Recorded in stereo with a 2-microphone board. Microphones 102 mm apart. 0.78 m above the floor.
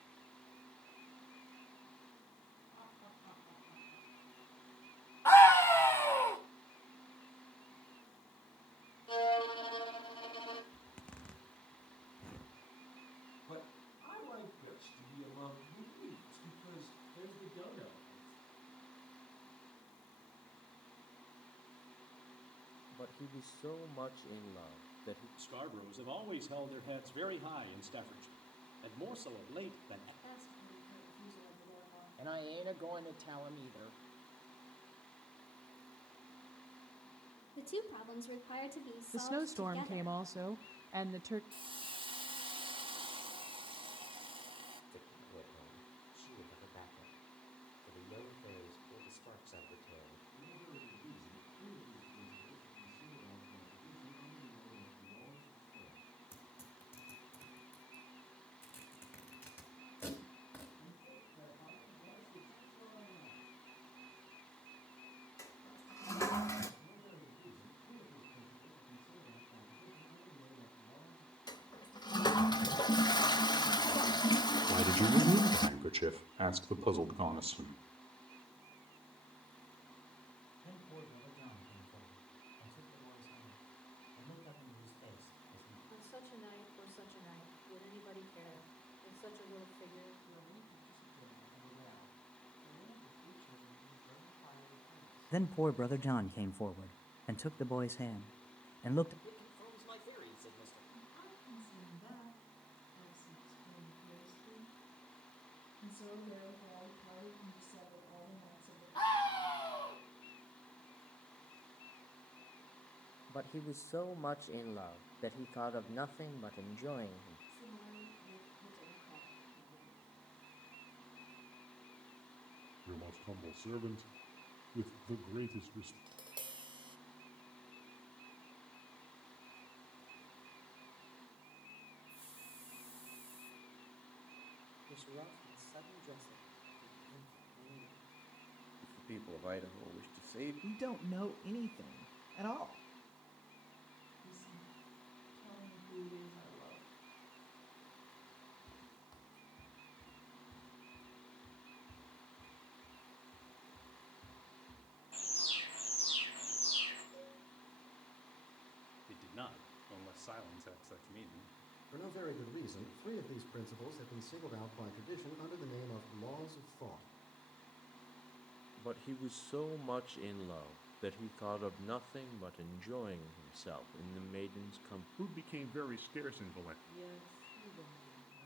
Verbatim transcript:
But I like Butch to be among the leaves because there's the dugout. But he was so much in love that he... Scarboroughs have always held their heads very high in Staffordshire, and more so of late than ever. And I ain't a-going to tell him either. The two problems require to be solved. The snowstorm together. Came also, and the Turk... She would have a backup, for the young fairies pulled the sparks out of the tail. Why did you remove the handkerchief? Asked the puzzled connoisseur. On such a night, for such a night, would anybody care? In such a little figure. Then poor Brother John came forward and took the boy's hand and looked. It confirms my theory, said Mister And so there all parted and settled all the nights of it. But he was so much in love that he thought of nothing but enjoying him. Your most humble servant, with the greatest respect. This rough and sudden dressing. If the people of Idaho wish to save, we don't know anything at all. Listen, tell me who it is I love. It did not, unless silence had such meaning. For no very good reason, three of these principles have been singled out by tradition under the name of laws of thought. But he was so much in love that he thought of nothing but enjoying himself in the maiden's company. Food became very scarce in Valletta. Yes, even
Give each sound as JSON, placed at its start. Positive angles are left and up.
{"t": 2.7, "sound": "laughter", "side_deg": 85, "distance_m": 10.0}
{"t": 5.2, "sound": "a scream", "side_deg": 25, "distance_m": 2.5}
{"t": 9.1, "sound": "a violin", "side_deg": 60, "distance_m": 1.3}
{"t": 10.7, "sound": "a zipper", "side_deg": 10, "distance_m": 1.2}
{"t": 13.5, "sound": "a man speaking", "side_deg": 65, "distance_m": 6.0}
{"t": 17.1, "sound": "a man speaking", "side_deg": 55, "distance_m": 6.0}
{"t": 22.9, "sound": "a man speaking", "side_deg": 40, "distance_m": 0.8}
{"t": 25.4, "sound": "a man speaking", "side_deg": -65, "distance_m": 2.0}
{"t": 30.2, "sound": "a woman speaking", "side_deg": 75, "distance_m": 4.5}
{"t": 32.2, "sound": "a woman speaking", "side_deg": -55, "distance_m": 1.3}
{"t": 37.6, "sound": "a woman speaking", "side_deg": 70, "distance_m": 2.5}
{"t": 39.1, "sound": "a woman speaking", "side_deg": -30, "distance_m": 0.5}
{"t": 41.5, "sound": "a hiss", "side_deg": -55, "distance_m": 1.2}
{"t": 44.9, "sound": "a man speaking", "side_deg": 70, "distance_m": 3.5}
{"t": 50.3, "sound": "a man speaking", "side_deg": 30, "distance_m": 7.0}
{"t": 56.3, "sound": "tearing paper", "side_deg": 20, "distance_m": 4.5}
{"t": 60.8, "sound": "a man speaking", "side_deg": 80, "distance_m": 7.0}
{"t": 65.4, "sound": "a toilet flushing", "side_deg": 30, "distance_m": 1.6}
{"t": 66.8, "sound": "a man speaking", "side_deg": 70, "distance_m": 6.0}
{"t": 71.5, "sound": "a toilet flushing", "side_deg": 45, "distance_m": 0.7}
{"t": 74.7, "sound": "a man speaking", "side_deg": -70, "distance_m": 1.7}
{"t": 80.6, "sound": "a man speaking", "side_deg": 70, "distance_m": 5.5}
{"t": 85.9, "sound": "a woman speaking", "side_deg": 25, "distance_m": 3.5}
{"t": 90.3, "sound": "a man speaking", "side_deg": 50, "distance_m": 6.0}
{"t": 95.3, "sound": "a man speaking", "side_deg": 25, "distance_m": 0.5}
{"t": 99.2, "sound": "a man speaking", "side_deg": 60, "distance_m": 3.5}
{"t": 100.9, "sound": "a woman speaking", "side_deg": 50, "distance_m": 7.5}
{"t": 105.8, "sound": "a woman speaking", "side_deg": 55, "distance_m": 9.0}
{"t": 109.0, "sound": "a scream", "side_deg": 50, "distance_m": 1.9}
{"t": 113.3, "sound": "a man speaking", "side_deg": 30, "distance_m": 0.7}
{"t": 117.5, "sound": "a woman speaking", "side_deg": 30, "distance_m": 6.5}
{"t": 122.9, "sound": "a man speaking", "side_deg": -65, "distance_m": 1.3}
{"t": 126.1, "sound": "tapping", "side_deg": -50, "distance_m": 0.6}
{"t": 132.1, "sound": "a hiss", "side_deg": 70, "distance_m": 3.0}
{"t": 134.9, "sound": "a man speaking", "side_deg": -70, "distance_m": 2.5}
{"t": 138.8, "sound": "a man speaking", "side_deg": -20, "distance_m": 1.5}
{"t": 140.6, "sound": "a man speaking", "side_deg": -5, "distance_m": 1.0}
{"t": 144.2, "sound": "a woman speaking", "side_deg": 65, "distance_m": 7.0}
{"t": 148.7, "sound": "footsteps", "side_deg": 25, "distance_m": 1.2}
{"t": 155.1, "sound": "an alarm", "side_deg": 85, "distance_m": 5.5}
{"t": 157.1, "sound": "a cowbell", "side_deg": 55, "distance_m": 9.5}
{"t": 159.1, "sound": "a man speaking", "side_deg": -5, "distance_m": 1.7}
{"t": 161.9, "sound": "a man speaking", "side_deg": 45, "distance_m": 3.0}
{"t": 168.8, "sound": "a man speaking", "side_deg": -5, "distance_m": 0.7}
{"t": 175.2, "sound": "a man speaking", "side_deg": -20, "distance_m": 1.0}
{"t": 176.8, "sound": "a woman speaking", "side_deg": -15, "distance_m": 1.7}